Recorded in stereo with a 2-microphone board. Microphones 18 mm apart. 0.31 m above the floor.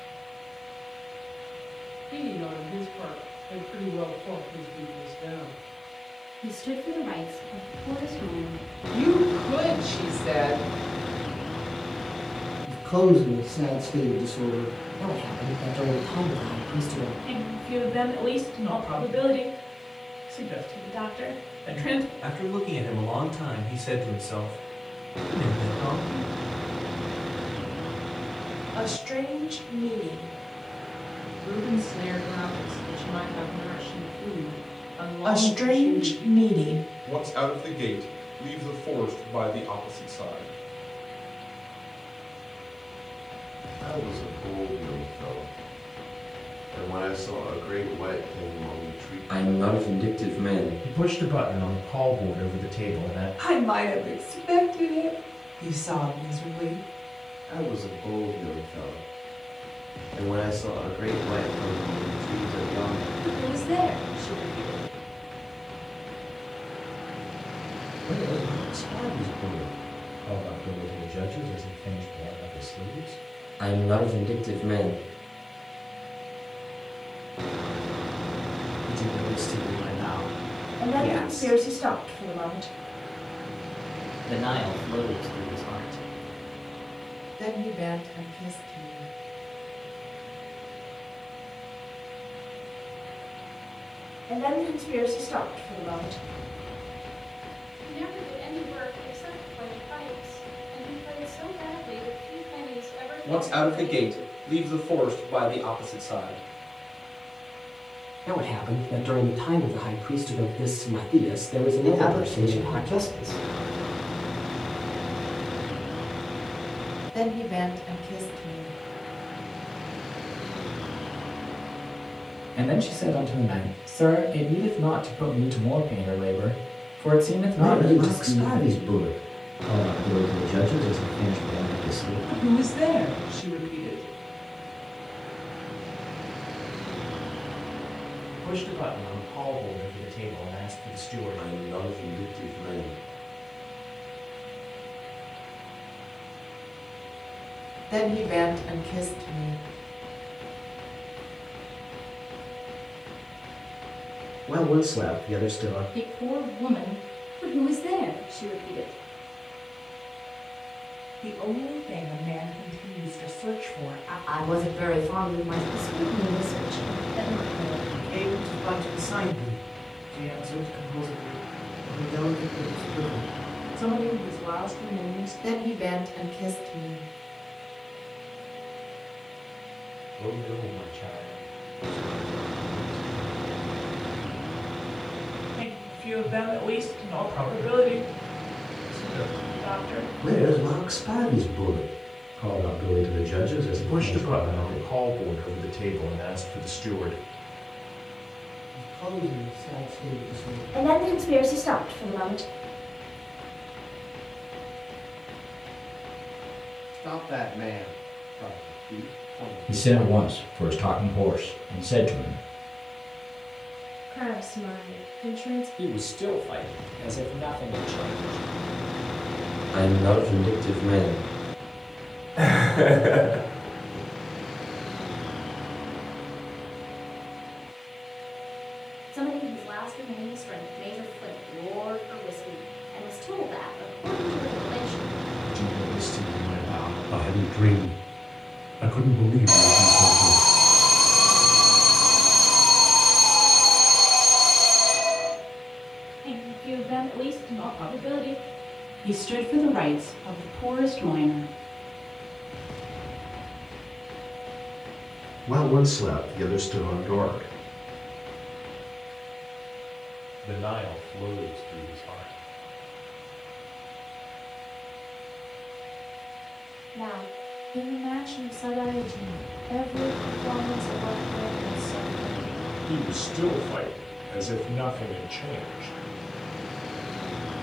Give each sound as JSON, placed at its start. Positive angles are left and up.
{"t": 2.1, "sound": "a woman speaking", "side_deg": -5, "distance_m": 1.0}
{"t": 6.4, "sound": "a woman speaking", "side_deg": 15, "distance_m": 1.3}
{"t": 8.9, "sound": "a woman speaking", "side_deg": -50, "distance_m": 1.7}
{"t": 12.7, "sound": "a man speaking", "side_deg": -20, "distance_m": 0.9}
{"t": 15.0, "sound": "a man speaking", "side_deg": -25, "distance_m": 1.0}
{"t": 17.2, "sound": "a woman speaking", "side_deg": 0, "distance_m": 0.9}
{"t": 22.2, "sound": "a man speaking", "side_deg": 10, "distance_m": 1.2}
{"t": 28.8, "sound": "a woman speaking", "side_deg": -40, "distance_m": 1.9}
{"t": 31.4, "sound": "a woman speaking", "side_deg": -45, "distance_m": 1.6}
{"t": 35.2, "sound": "a woman speaking", "side_deg": -20, "distance_m": 0.9}
{"t": 37.1, "sound": "a man speaking", "side_deg": 15, "distance_m": 0.9}
{"t": 43.8, "sound": "a man speaking", "side_deg": -30, "distance_m": 1.8}
{"t": 49.3, "sound": "a man speaking", "side_deg": -15, "distance_m": 1.3}
{"t": 50.8, "sound": "a man speaking", "side_deg": 20, "distance_m": 1.3}
{"t": 53.4, "sound": "a woman speaking", "side_deg": -40, "distance_m": 1.9}
{"t": 57.5, "sound": "a man speaking", "side_deg": -15, "distance_m": 1.0}
{"t": 63.2, "sound": "a woman speaking", "side_deg": -30, "distance_m": 1.4}
{"t": 68.0, "sound": "a man speaking", "side_deg": 10, "distance_m": 1.1}
{"t": 73.6, "sound": "a man speaking", "side_deg": 10, "distance_m": 1.5}
{"t": 78.9, "sound": "a man speaking", "side_deg": 10, "distance_m": 1.7}
{"t": 80.8, "sound": "a woman speaking", "side_deg": -20, "distance_m": 1.2}
{"t": 84.3, "sound": "a man speaking", "side_deg": 0, "distance_m": 0.9}
{"t": 87.4, "sound": "a woman speaking", "side_deg": 15, "distance_m": 1.0}
{"t": 94.3, "sound": "a woman speaking", "side_deg": -10, "distance_m": 1.2}
{"t": 97.8, "sound": "a woman speaking", "side_deg": 0, "distance_m": 1.6}
{"t": 103.2, "sound": "a man speaking", "side_deg": -45, "distance_m": 1.3}
{"t": 108.3, "sound": "a man speaking", "side_deg": -30, "distance_m": 1.4}
{"t": 111.8, "sound": "a man speaking", "side_deg": 0, "distance_m": 1.8}
{"t": 117.1, "sound": "a woman speaking", "side_deg": 20, "distance_m": 1.0}
{"t": 122.5, "sound": "a man speaking", "side_deg": -15, "distance_m": 1.3}
{"t": 127.6, "sound": "a man speaking", "side_deg": -20, "distance_m": 1.1}
{"t": 132.3, "sound": "a woman speaking", "side_deg": 20, "distance_m": 1.1}
{"t": 138.3, "sound": "a man speaking", "side_deg": -10, "distance_m": 1.8}
{"t": 141.4, "sound": "a man speaking", "side_deg": -5, "distance_m": 1.3}
{"t": 147.9, "sound": "a woman speaking", "side_deg": -20, "distance_m": 1.7}
{"t": 154.5, "sound": "a man speaking", "side_deg": -30, "distance_m": 1.3}
{"t": 155.9, "sound": "a woman speaking", "side_deg": -10, "distance_m": 1.8}
{"t": 157.4, "sound": "a woman speaking", "side_deg": 20, "distance_m": 1.3}
{"t": 161.2, "sound": "a woman speaking", "side_deg": 20, "distance_m": 1.2}
{"t": 164.3, "sound": "a woman speaking", "side_deg": -50, "distance_m": 2.0}
{"t": 165.7, "sound": "a woman speaking", "side_deg": -30, "distance_m": 1.3}
{"t": 167.9, "sound": "a man speaking", "side_deg": -35, "distance_m": 1.4}
{"t": 173.8, "sound": "a woman speaking", "side_deg": -30, "distance_m": 1.9}
{"t": 175.4, "sound": "a woman speaking", "side_deg": 5, "distance_m": 1.6}
{"t": 180.2, "sound": "a man speaking", "side_deg": 10, "distance_m": 1.0}
{"t": 185.6, "sound": "a woman speaking", "side_deg": -45, "distance_m": 1.9}
{"t": 190.2, "sound": "a man speaking", "side_deg": -45, "distance_m": 2.0}
{"t": 193.8, "sound": "a man speaking", "side_deg": 10, "distance_m": 1.5}
{"t": 198.7, "sound": "a man speaking", "side_deg": -45, "distance_m": 2.0}
{"t": 200.7, "sound": "a woman speaking", "side_deg": -25, "distance_m": 1.0}
{"t": 206.9, "sound": "a man speaking", "side_deg": -50, "distance_m": 1.3}
{"t": 209.7, "sound": "a man speaking", "side_deg": 30, "distance_m": 1.2}
{"t": 214.1, "sound": "a woman speaking", "side_deg": 15, "distance_m": 1.3}
{"t": 215.8, "sound": "a man speaking", "side_deg": 15, "distance_m": 0.9}
{"t": 219.7, "sound": "a man speaking", "side_deg": -20, "distance_m": 0.9}
{"t": 222.4, "sound": "laughter", "side_deg": -20, "distance_m": 1.3}
{"t": 229.1, "sound": "a woman speaking", "side_deg": -50, "distance_m": 1.3}
{"t": 235.4, "sound": "a man speaking", "side_deg": -15, "distance_m": 1.4}
{"t": 237.1, "sound": "a man speaking", "side_deg": 0, "distance_m": 1.0}
{"t": 239.5, "sound": "an alarm", "side_deg": -30, "distance_m": 1.4}
{"t": 246.2, "sound": "a woman speaking", "side_deg": -55, "distance_m": 1.5}
{"t": 249.0, "sound": "a woman speaking", "side_deg": -50, "distance_m": 1.9}
{"t": 255.5, "sound": "a man speaking", "side_deg": 0, "distance_m": 1.7}
{"t": 260.4, "sound": "a man speaking", "side_deg": 20, "distance_m": 0.9}
{"t": 266.9, "sound": "a woman speaking", "side_deg": -10, "distance_m": 1.6}
{"t": 272.9, "sound": "a man speaking", "side_deg": -30, "distance_m": 1.3}